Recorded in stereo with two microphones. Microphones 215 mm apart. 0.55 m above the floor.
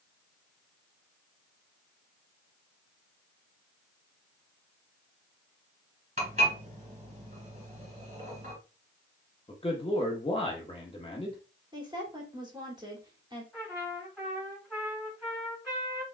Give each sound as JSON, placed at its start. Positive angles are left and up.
{"t": 6.2, "sound": "dishes clattering", "side_deg": -35, "distance_m": 2.5}
{"t": 9.5, "sound": "a man speaking", "side_deg": 25, "distance_m": 0.8}
{"t": 11.7, "sound": "a woman speaking", "side_deg": -20, "distance_m": 1.4}
{"t": 13.5, "sound": "a trumpet", "side_deg": -5, "distance_m": 2.5}